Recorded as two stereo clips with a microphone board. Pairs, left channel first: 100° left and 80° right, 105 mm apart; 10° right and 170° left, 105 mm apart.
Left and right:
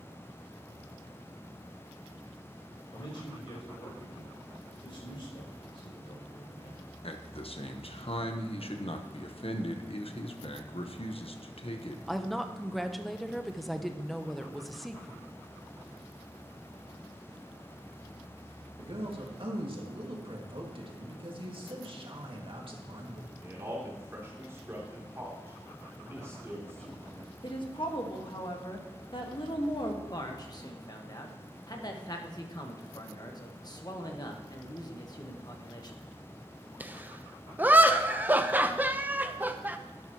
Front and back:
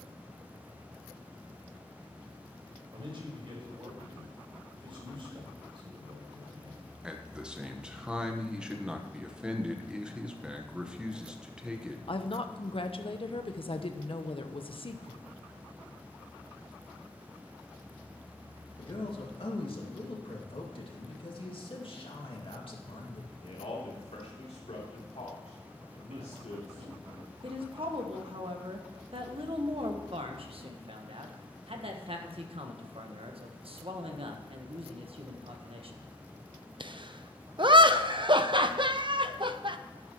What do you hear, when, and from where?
2.9 s a man speaking: 135° left, 4.5 m
7.0 s a man speaking: 90° left, 1.1 m
12.1 s a woman speaking: 10° left, 0.9 m
18.8 s a man speaking: 45° right, 2 m
23.4 s a man speaking: 15° right, 3 m
25.9 s a man speaking: straight behind, 3.5 m
27.4 s a woman speaking: 140° left, 1.6 m
30.1 s a man speaking: 150° left, 1.4 m
36.8 s laughter: 150° right, 0.8 m